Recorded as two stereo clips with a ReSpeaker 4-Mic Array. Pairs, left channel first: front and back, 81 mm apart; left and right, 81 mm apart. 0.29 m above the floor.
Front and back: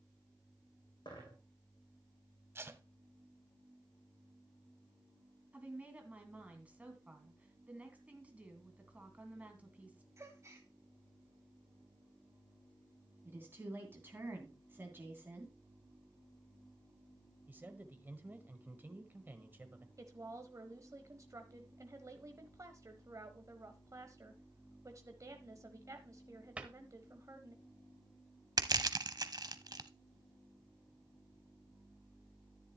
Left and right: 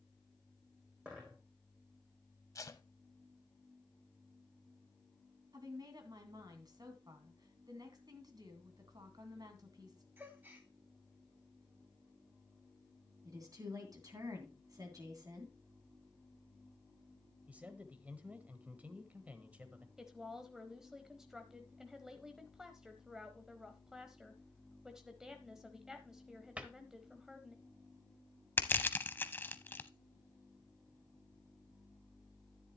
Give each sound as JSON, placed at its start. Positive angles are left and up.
{"t": 1.1, "sound": "a dropped coin", "azimuth_deg": -15, "distance_m": 7.0}
{"t": 2.5, "sound": "tape being pulled", "azimuth_deg": 125, "distance_m": 0.7}
{"t": 5.5, "sound": "a woman speaking", "azimuth_deg": -110, "distance_m": 2.5}
{"t": 10.2, "sound": "a gasp", "azimuth_deg": -145, "distance_m": 2.0}
{"t": 13.2, "sound": "a woman speaking", "azimuth_deg": -120, "distance_m": 2.5}
{"t": 17.5, "sound": "a man speaking", "azimuth_deg": -145, "distance_m": 1.3}
{"t": 20.0, "sound": "a woman speaking", "azimuth_deg": -170, "distance_m": 1.2}
{"t": 26.6, "sound": "a cupboard door", "azimuth_deg": -135, "distance_m": 1.2}
{"t": 28.6, "sound": "crushing", "azimuth_deg": 150, "distance_m": 0.6}